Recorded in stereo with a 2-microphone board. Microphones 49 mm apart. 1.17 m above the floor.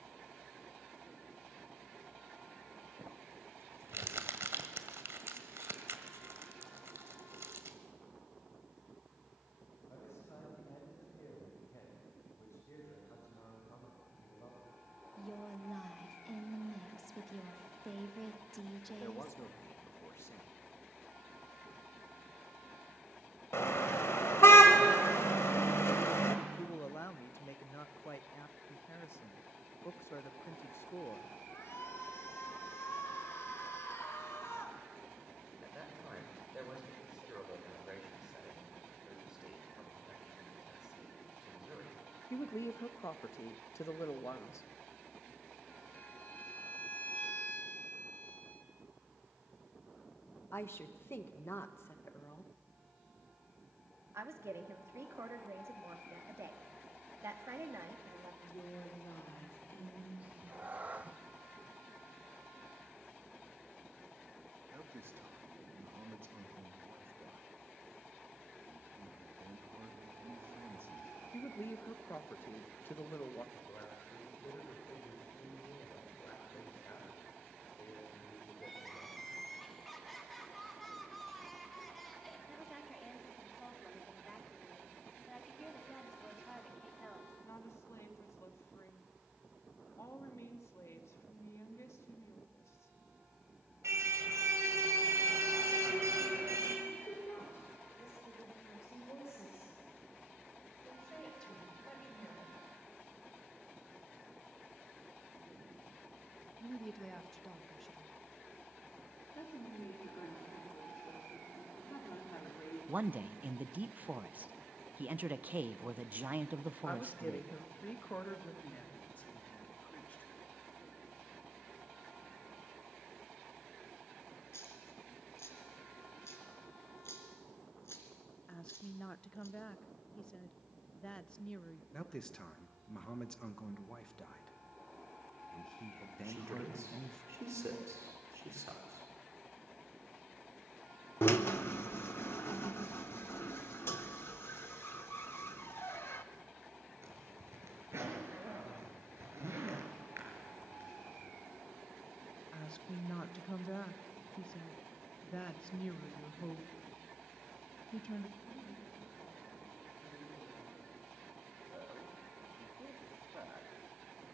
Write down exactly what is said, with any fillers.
You're live in the mix with your favorite D Js. There was no need before sin. You will allow me to make a not quite apt comparison. Books are the printed score. At that time, there was a considerable immigration setting through the state from Kentucky and Tennessee to Missouri. She would leave her property to the little ones. I should think not, said the Earl. I was giving him three-quarter grains of morphine a day. That Friday night, I left your lives in the mix. About this time, Muhammad's uncle wife died, and he had then hardly any friends left. He would leave her property to the little ones. Black Street Theater played its usual like blackface act. Tales moved above the line. That was after Andrews and Sulfur had been evacuated, and I could hear the guns going hard at Cape Hell. Now the slave was left free. All remained slaves, from the youngest to the oldest. Listen to the coaxing voices. Then say it to me. Let me hear it. Immediately after dawn, Gumshoe. That's no need to earn a keep with us, Joseph. You have learned how to raise... One day, in the deep forest, he entered a cave where the giant of the forest lived. I was giving him three quarters of the ambulance when he preached. Ask me not to come back, he said. That's nearer. About this time, Muhammad's uncle and wife died, and he had then she hardly drinks, any... She sips, she sucks. Ask me not to come back, he said. That's nearer your hope. He turned... To the little ones. Well, in point of fact,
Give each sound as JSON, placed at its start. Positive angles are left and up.
{"t": 3.0, "sound": "crumpling", "side_deg": -60, "distance_m": 1.5}
{"t": 9.9, "sound": "a man speaking", "side_deg": 90, "distance_m": 6.5}
{"t": 15.2, "sound": "a woman speaking", "side_deg": 5, "distance_m": 1.9}
{"t": 18.9, "sound": "a man speaking", "side_deg": 60, "distance_m": 1.8}
{"t": 23.5, "sound": "a car horn", "side_deg": 70, "distance_m": 2.5}
{"t": 26.4, "sound": "a man speaking", "side_deg": 55, "distance_m": 0.8}
{"t": 31.5, "sound": "a shout", "side_deg": 65, "distance_m": 4.0}
{"t": 35.6, "sound": "a man speaking", "side_deg": -15, "distance_m": 4.5}
{"t": 42.3, "sound": "a woman speaking", "side_deg": 80, "distance_m": 0.9}
{"t": 45.9, "sound": "a violin", "side_deg": 45, "distance_m": 1.8}
{"t": 50.5, "sound": "a woman speaking", "side_deg": 55, "distance_m": 1.4}
{"t": 54.1, "sound": "a woman speaking", "side_deg": -70, "distance_m": 2.0}
{"t": 58.4, "sound": "a woman speaking", "side_deg": 60, "distance_m": 2.5}
{"t": 60.2, "sound": "a cat meowing", "side_deg": -30, "distance_m": 0.6}
{"t": 64.7, "sound": "a man speaking", "side_deg": -55, "distance_m": 1.8}
{"t": 71.3, "sound": "a woman speaking", "side_deg": 45, "distance_m": 1.3}
{"t": 73.5, "sound": "a man speaking", "side_deg": 60, "distance_m": 5.0}
{"t": 78.6, "sound": "crying", "side_deg": 0, "distance_m": 2.0}
{"t": 82.5, "sound": "a woman speaking", "side_deg": 0, "distance_m": 2.5}
{"t": 87.4, "sound": "a woman speaking", "side_deg": 80, "distance_m": 2.0}
{"t": 93.8, "sound": "a car horn", "side_deg": -75, "distance_m": 3.5}
{"t": 96.8, "sound": "a woman speaking", "side_deg": 85, "distance_m": 5.5}
{"t": 100.8, "sound": "a woman speaking", "side_deg": 15, "distance_m": 6.0}
{"t": 106.6, "sound": "a woman speaking", "side_deg": 5, "distance_m": 1.1}
{"t": 109.3, "sound": "a woman speaking", "side_deg": 85, "distance_m": 3.5}
{"t": 112.9, "sound": "a man speaking", "side_deg": -40, "distance_m": 0.7}
{"t": 116.8, "sound": "a woman speaking", "side_deg": 35, "distance_m": 1.3}
{"t": 118.6, "sound": "a man speaking", "side_deg": 35, "distance_m": 1.9}
{"t": 124.5, "sound": "a dropped coin", "side_deg": 70, "distance_m": 3.0}
{"t": 128.5, "sound": "a woman speaking", "side_deg": 20, "distance_m": 0.5}
{"t": 131.9, "sound": "a man speaking", "side_deg": 15, "distance_m": 1.0}
{"t": 136.2, "sound": "a man speaking", "side_deg": -85, "distance_m": 3.0}
{"t": 141.2, "sound": "a drill", "side_deg": 50, "distance_m": 0.9}
{"t": 147.0, "sound": "a zipper", "side_deg": -60, "distance_m": 3.5}
{"t": 152.5, "sound": "a woman speaking", "side_deg": 20, "distance_m": 1.2}
{"t": 158.4, "sound": "a woman speaking", "side_deg": 30, "distance_m": 7.0}
{"t": 161.7, "sound": "a man speaking", "side_deg": -55, "distance_m": 2.5}